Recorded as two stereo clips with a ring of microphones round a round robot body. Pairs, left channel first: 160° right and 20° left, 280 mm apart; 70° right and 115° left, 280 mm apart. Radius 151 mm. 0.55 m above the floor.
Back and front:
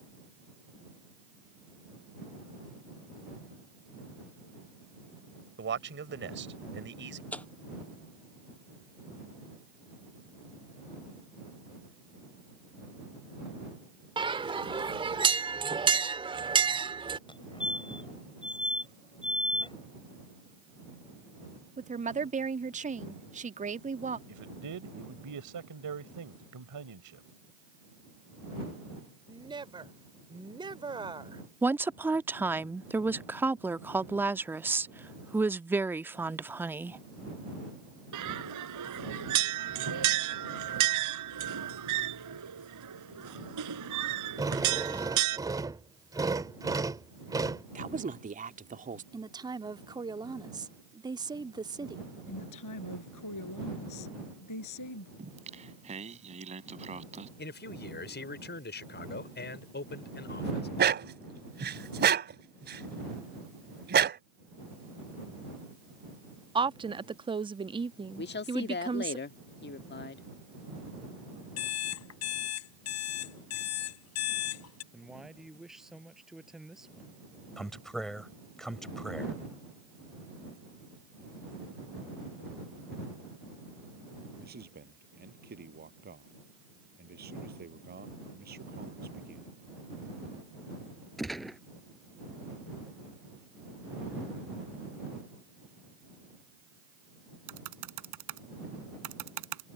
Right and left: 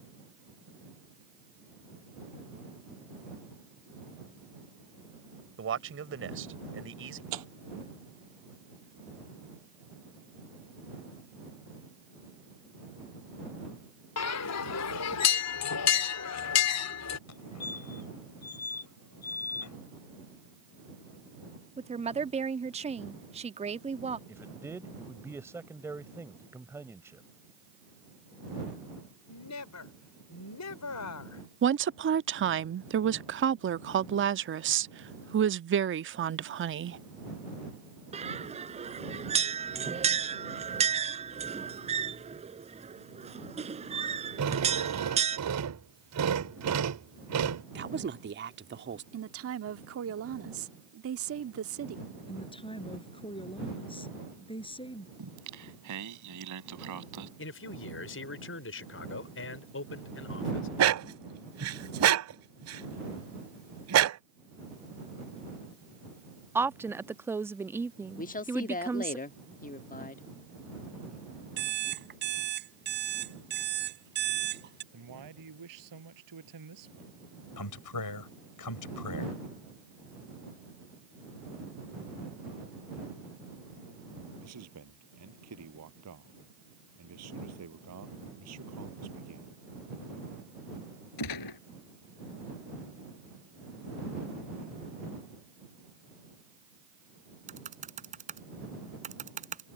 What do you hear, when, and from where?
5.6 s a man speaking: 70° left
7.3 s tearing paper: 115° left
14.2 s a bell: 50° right
17.3 s a fire alarm: 85° right
21.8 s a woman speaking: 65° left
24.3 s a man speaking: 30° left
29.3 s a woman speaking: 50° right
31.6 s a woman speaking: 100° left
38.1 s a bell: 45° left
44.4 s a drill: 100° left
47.8 s a woman speaking: 75° left
49.1 s a woman speaking: 95° left
52.3 s a woman speaking: 140° right
55.2 s singing: 90° left
57.4 s a man speaking: 110° right
60.8 s a dog barking: 80° left
66.5 s a woman speaking: 50° left
68.2 s a woman speaking: 120° right
71.6 s an alarm clock: 165° left
74.9 s a man speaking: 110° left
77.6 s a man speaking: 70° right
84.4 s a man speaking: 80° left
91.2 s a gunshot: 70° right
97.5 s typing on a keyboard: 50° left